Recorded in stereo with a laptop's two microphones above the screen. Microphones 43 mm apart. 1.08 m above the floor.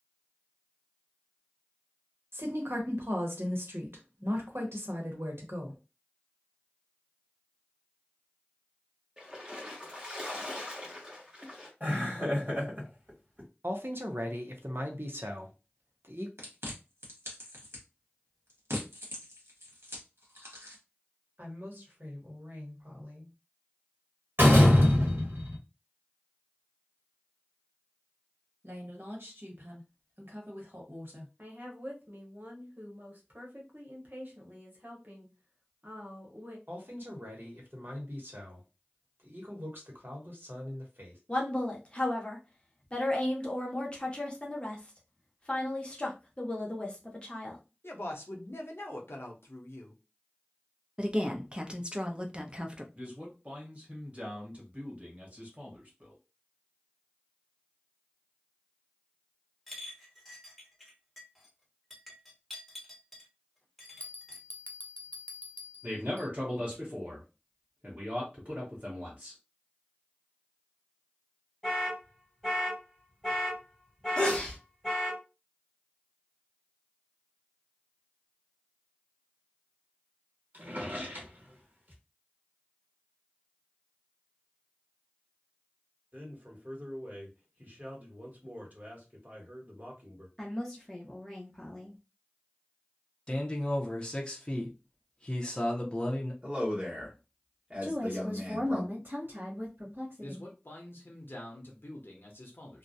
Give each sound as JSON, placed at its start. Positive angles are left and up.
{"t": 2.3, "sound": "a woman speaking", "side_deg": -75, "distance_m": 0.8}
{"t": 9.2, "sound": "a splash", "side_deg": -20, "distance_m": 0.9}
{"t": 11.8, "sound": "laughter", "side_deg": -45, "distance_m": 1.4}
{"t": 13.6, "sound": "a man speaking", "side_deg": -70, "distance_m": 0.5}
{"t": 16.4, "sound": "chewing", "side_deg": -80, "distance_m": 1.0}
{"t": 21.4, "sound": "a woman speaking", "side_deg": -60, "distance_m": 1.1}
{"t": 24.4, "sound": "a door slam", "side_deg": -60, "distance_m": 1.2}
{"t": 28.6, "sound": "a woman speaking", "side_deg": -60, "distance_m": 1.3}
{"t": 31.4, "sound": "a woman speaking", "side_deg": -45, "distance_m": 0.9}
{"t": 36.7, "sound": "a man speaking", "side_deg": -60, "distance_m": 1.1}
{"t": 41.3, "sound": "a woman speaking", "side_deg": 25, "distance_m": 0.6}
{"t": 47.8, "sound": "a woman speaking", "side_deg": 80, "distance_m": 0.6}
{"t": 51.0, "sound": "a woman speaking", "side_deg": -25, "distance_m": 0.6}
{"t": 53.0, "sound": "a man speaking", "side_deg": -35, "distance_m": 0.9}
{"t": 59.7, "sound": "a clink", "side_deg": 0, "distance_m": 1.0}
{"t": 63.9, "sound": "a bell", "side_deg": 35, "distance_m": 0.7}
{"t": 65.8, "sound": "a man speaking", "side_deg": -40, "distance_m": 0.6}
{"t": 71.6, "sound": "an alarm", "side_deg": 0, "distance_m": 1.7}
{"t": 74.2, "sound": "a sneeze", "side_deg": 20, "distance_m": 0.7}
{"t": 80.5, "sound": "a drawer", "side_deg": -45, "distance_m": 1.0}
{"t": 86.1, "sound": "a man speaking", "side_deg": -40, "distance_m": 1.2}
{"t": 90.4, "sound": "a woman speaking", "side_deg": 10, "distance_m": 0.6}
{"t": 93.3, "sound": "a man speaking", "side_deg": 20, "distance_m": 0.6}
{"t": 96.4, "sound": "a man speaking", "side_deg": -20, "distance_m": 0.8}
{"t": 97.8, "sound": "a woman speaking", "side_deg": -60, "distance_m": 1.1}
{"t": 100.2, "sound": "a man speaking", "side_deg": 65, "distance_m": 0.6}